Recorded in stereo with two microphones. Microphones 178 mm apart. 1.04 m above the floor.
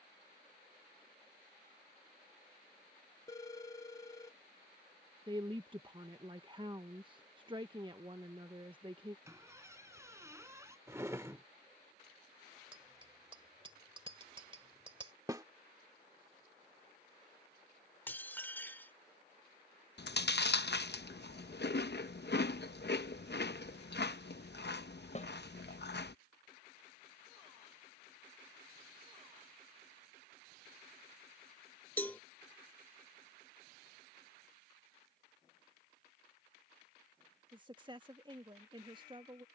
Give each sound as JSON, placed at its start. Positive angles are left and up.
{"t": 3.3, "sound": "a phone ringing", "side_deg": 20}
{"t": 5.3, "sound": "a woman speaking", "side_deg": -25}
{"t": 9.2, "sound": "a squeak", "side_deg": -15}
{"t": 10.9, "sound": "a drawer", "side_deg": -15}
{"t": 12.7, "sound": "a bicycle bell", "side_deg": -30}
{"t": 15.3, "sound": "a snare drum", "side_deg": -20}
{"t": 18.1, "sound": "dishes clattering", "side_deg": 10}
{"t": 20.0, "sound": "chewing", "side_deg": 70}
{"t": 25.1, "sound": "a snare drum", "side_deg": 40}
{"t": 32.0, "sound": "a cowbell", "side_deg": 10}
{"t": 37.5, "sound": "a woman speaking", "side_deg": -25}